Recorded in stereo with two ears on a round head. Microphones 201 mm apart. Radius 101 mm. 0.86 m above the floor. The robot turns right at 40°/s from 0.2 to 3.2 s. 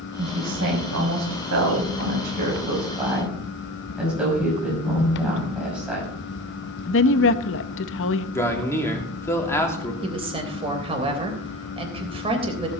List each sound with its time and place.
0.2 s a woman speaking: 125° right, 6 m; by 6.1 s 5° right, 6 m
6.9 s a woman speaking: 60° left (ahead or behind), 0.7 m
8.3 s a man speaking: 10° left (ahead or behind), 2.5 m
10.0 s a woman speaking: 25° right (ahead or behind), 3.5 m